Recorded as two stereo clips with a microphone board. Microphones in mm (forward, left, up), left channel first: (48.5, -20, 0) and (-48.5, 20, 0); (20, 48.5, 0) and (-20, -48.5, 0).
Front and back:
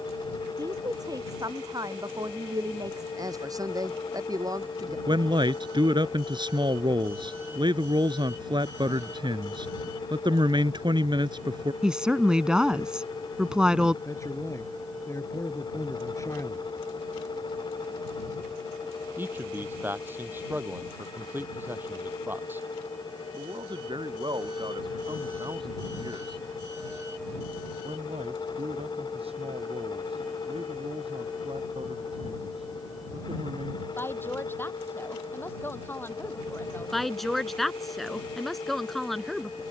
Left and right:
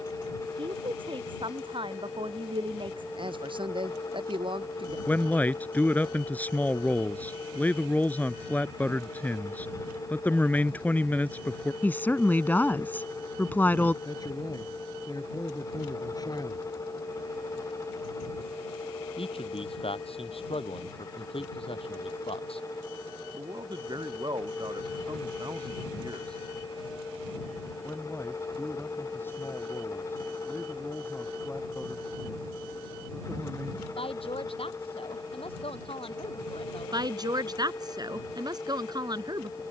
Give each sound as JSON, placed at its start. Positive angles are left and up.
{"t": 0.6, "sound": "a woman speaking", "azimuth_deg": -150}
{"t": 3.2, "sound": "a man speaking", "azimuth_deg": -150}
{"t": 5.1, "sound": "a man speaking", "azimuth_deg": 140}
{"t": 11.8, "sound": "a woman speaking", "azimuth_deg": 90}
{"t": 14.1, "sound": "a man speaking", "azimuth_deg": 30}
{"t": 19.2, "sound": "a man speaking", "azimuth_deg": 85}
{"t": 23.3, "sound": "a man speaking", "azimuth_deg": -160}
{"t": 27.8, "sound": "a man speaking", "azimuth_deg": 135}
{"t": 34.0, "sound": "a woman speaking", "azimuth_deg": 45}
{"t": 36.9, "sound": "a woman speaking", "azimuth_deg": -110}